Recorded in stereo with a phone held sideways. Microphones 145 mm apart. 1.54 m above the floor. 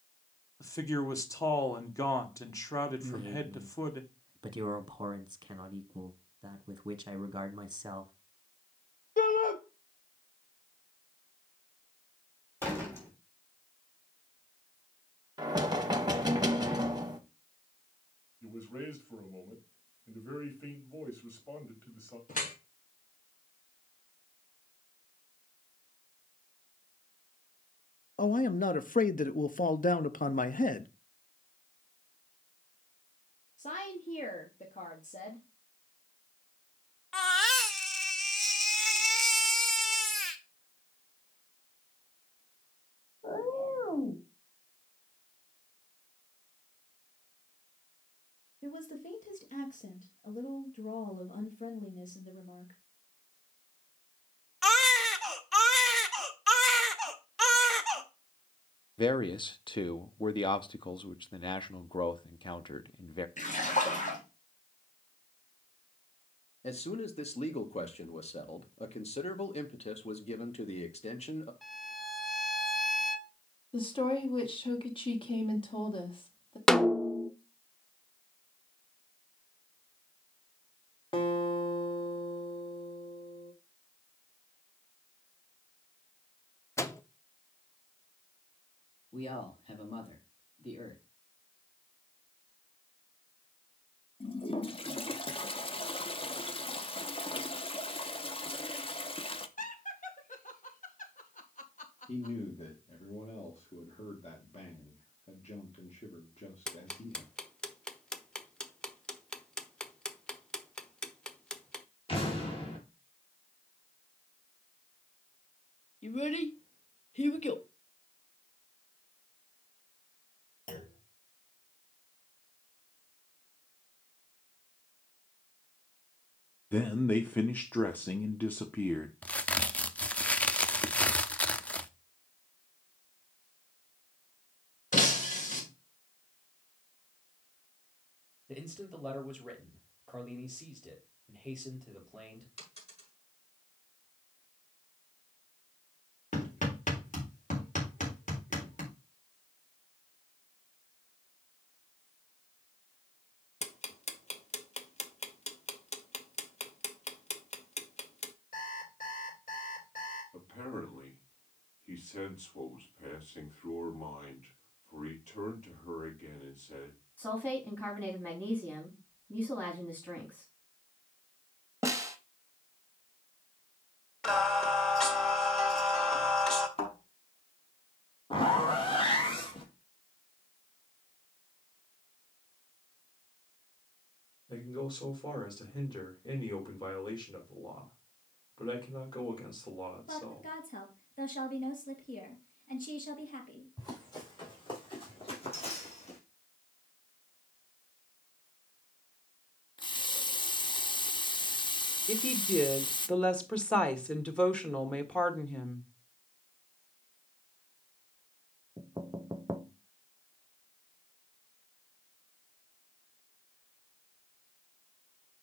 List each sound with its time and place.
0.6 s a man speaking: 20° left (ahead or behind), 1.3 m
3.0 s a man speaking: 30° right (ahead or behind), 1.1 m
9.2 s a shout: 70° left (ahead or behind), 1.2 m
12.6 s a door slam: 15° left (ahead or behind), 3.5 m
15.4 s knocking: 30° right (ahead or behind), 1.0 m
18.4 s a man speaking: 15° left (ahead or behind), 3 m
22.3 s dripping: 60° left (ahead or behind), 1.8 m
28.2 s a man speaking: 70° left (ahead or behind), 0.7 m
33.6 s a woman speaking: 60° left (ahead or behind), 1.3 m
37.1 s a baby crying: centre (ahead or behind), 1.1 m
43.2 s a cat meowing: 35° left (ahead or behind), 1.6 m
48.6 s a woman speaking: 60° left (ahead or behind), 2 m
54.6 s a baby crying: centre (ahead or behind), 1.0 m
59.0 s a man speaking: 35° left (ahead or behind), 0.7 m
63.4 s a splash: 60° left (ahead or behind), 2.5 m
66.6 s a man speaking: 45° left (ahead or behind), 1.4 m
71.6 s a violin: centre (ahead or behind), 0.7 m
73.7 s a woman speaking: 35° left (ahead or behind), 2.0 m
76.7 s a snare drum: 5° left (ahead or behind), 0.5 m
81.1 s a guitar: 35° left (ahead or behind), 1.6 m
86.8 s a microwave: 20° left (ahead or behind), 0.6 m
89.1 s a man speaking: 40° left (ahead or behind), 3 m
94.2 s a toilet flushing: 40° left (ahead or behind), 0.8 m
99.6 s laughter: 60° left (ahead or behind), 2 m
102.1 s a man speaking: 50° left (ahead or behind), 2 m
106.7 s ticking: 5° left (ahead or behind), 0.8 m
112.1 s an explosion: 40° left (ahead or behind), 3 m
116.0 s a child speaking: 50° left (ahead or behind), 1.0 m
120.7 s a clunk: 70° left (ahead or behind), 1.4 m
126.7 s a man speaking: 10° left (ahead or behind), 0.7 m
129.2 s a crack: 10° left (ahead or behind), 0.6 m
134.9 s breaking glass: 65° left (ahead or behind), 3 m
138.5 s a man speaking: centre (ahead or behind), 4 m
142.6 s a dropped coin: 45° left (ahead or behind), 5.5 m
146.3 s hammering: 60° left (ahead or behind), 4 m
153.6 s ticking: 50° left (ahead or behind), 1.0 m
158.5 s an alarm clock: 75° left (ahead or behind), 4 m
160.3 s a man speaking: 55° left (ahead or behind), 3.5 m
167.2 s a woman speaking: 15° left (ahead or behind), 4 m
171.8 s a snare drum: 20° right (ahead or behind), 1.0 m
174.2 s singing: 5° left (ahead or behind), 1.8 m
176.8 s a thud: 45° left (ahead or behind), 5 m
178.3 s a zipper: 35° left (ahead or behind), 2.5 m
184.5 s a man speaking: 30° left (ahead or behind), 3.5 m
190.1 s a woman speaking: 65° left (ahead or behind), 3 m
193.8 s running footsteps: 25° left (ahead or behind), 5 m; by 196.2 s 50° left (ahead or behind), 3 m
199.8 s a running tap: 35° left (ahead or behind), 0.6 m
202.1 s a woman speaking: 10° left (ahead or behind), 1.5 m
208.8 s knocking: 25° right (ahead or behind), 0.6 m